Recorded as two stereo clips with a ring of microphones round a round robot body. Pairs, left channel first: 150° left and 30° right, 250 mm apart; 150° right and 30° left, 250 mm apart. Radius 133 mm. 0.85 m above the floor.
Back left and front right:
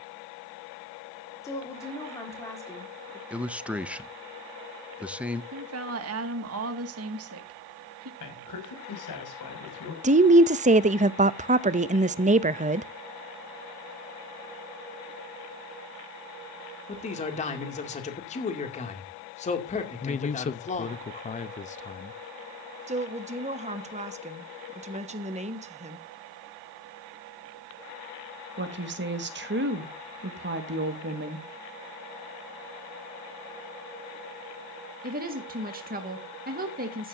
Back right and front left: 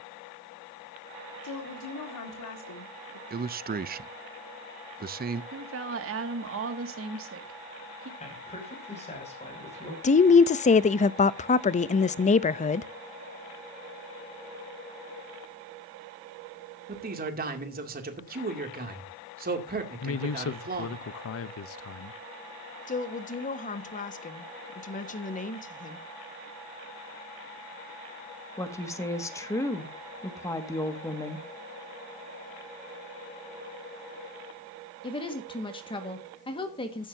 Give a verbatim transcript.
So, do you know how to ask him? Illustration. The same. Fella Adam, all the same sick. I'm perfectly satisfied with you. Do you mean to say that you have bought property in this neighborhood? But these are diamonds of such a peculiar kind. So perfect and without a flaw. Political cry of his time. Still, it will do no harm to ask him, or to mention the name to him. What you say is true, replied the old woman. If it isn't too much trouble, I hope they can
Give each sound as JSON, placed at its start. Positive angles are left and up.
{"t": 1.4, "sound": "a woman speaking", "azimuth_deg": -130, "distance_m": 1.9}
{"t": 3.3, "sound": "a man speaking", "azimuth_deg": 50, "distance_m": 0.6}
{"t": 5.5, "sound": "a woman speaking", "azimuth_deg": -5, "distance_m": 1.9}
{"t": 8.2, "sound": "a man speaking", "azimuth_deg": 145, "distance_m": 6.0}
{"t": 10.0, "sound": "a woman speaking", "azimuth_deg": -90, "distance_m": 0.6}
{"t": 16.9, "sound": "a man speaking", "azimuth_deg": 85, "distance_m": 2.5}
{"t": 20.0, "sound": "a man speaking", "azimuth_deg": -155, "distance_m": 0.7}
{"t": 22.9, "sound": "a woman speaking", "azimuth_deg": -90, "distance_m": 1.4}
{"t": 28.6, "sound": "a woman speaking", "azimuth_deg": -70, "distance_m": 1.7}
{"t": 35.0, "sound": "a woman speaking", "azimuth_deg": -80, "distance_m": 1.5}